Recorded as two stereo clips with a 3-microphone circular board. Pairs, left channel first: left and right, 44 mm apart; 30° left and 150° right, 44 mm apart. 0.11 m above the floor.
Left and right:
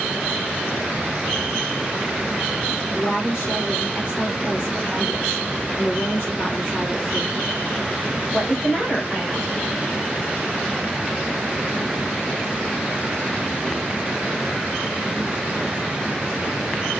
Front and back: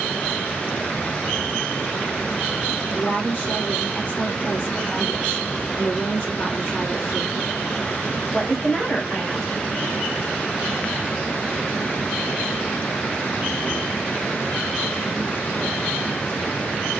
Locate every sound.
3.0 s a woman speaking: 70° left, 1.7 m
8.3 s a woman speaking: 10° left, 1.1 m